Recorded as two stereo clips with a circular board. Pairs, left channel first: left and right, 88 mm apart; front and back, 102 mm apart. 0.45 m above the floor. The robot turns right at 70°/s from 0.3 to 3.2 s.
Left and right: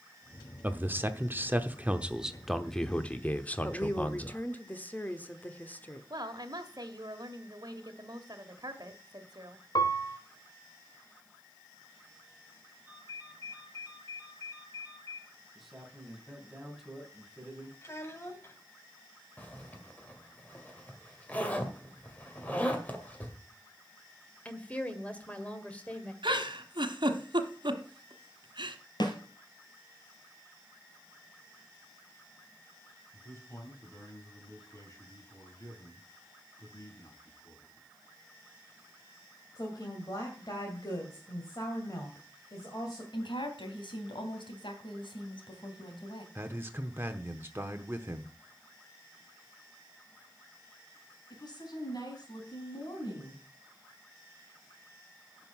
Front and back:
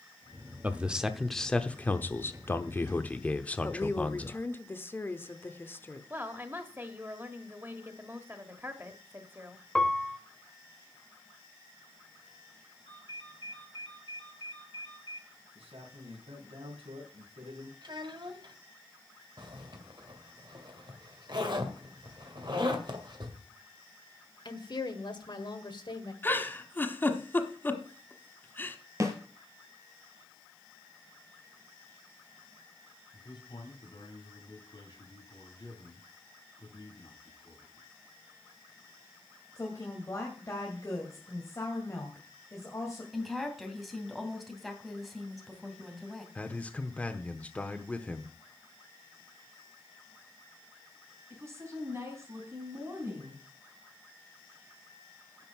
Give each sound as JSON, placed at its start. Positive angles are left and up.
{"t": 0.6, "sound": "a man speaking", "azimuth_deg": -130, "distance_m": 0.8}
{"t": 3.6, "sound": "a woman speaking", "azimuth_deg": 40, "distance_m": 1.0}
{"t": 6.1, "sound": "a woman speaking", "azimuth_deg": -115, "distance_m": 1.6}
{"t": 9.8, "sound": "a piano", "azimuth_deg": 85, "distance_m": 0.7}
{"t": 12.9, "sound": "a ringtone", "azimuth_deg": 35, "distance_m": 6.0}
{"t": 15.6, "sound": "a man speaking", "azimuth_deg": -175, "distance_m": 3.0}
{"t": 17.8, "sound": "a child speaking", "azimuth_deg": 145, "distance_m": 2.0}
{"t": 19.4, "sound": "a zipper", "azimuth_deg": 155, "distance_m": 2.0}
{"t": 24.4, "sound": "a woman speaking", "azimuth_deg": 20, "distance_m": 1.7}
{"t": 26.2, "sound": "a giggle", "azimuth_deg": -70, "distance_m": 1.2}
{"t": 29.0, "sound": "a snare drum", "azimuth_deg": 125, "distance_m": 2.5}
{"t": 33.1, "sound": "a man speaking", "azimuth_deg": 35, "distance_m": 4.0}
{"t": 39.5, "sound": "a woman speaking", "azimuth_deg": 55, "distance_m": 2.5}
{"t": 43.1, "sound": "a woman speaking", "azimuth_deg": 90, "distance_m": 2.5}
{"t": 46.4, "sound": "a man speaking", "azimuth_deg": -60, "distance_m": 0.9}
{"t": 51.3, "sound": "a woman speaking", "azimuth_deg": 120, "distance_m": 3.5}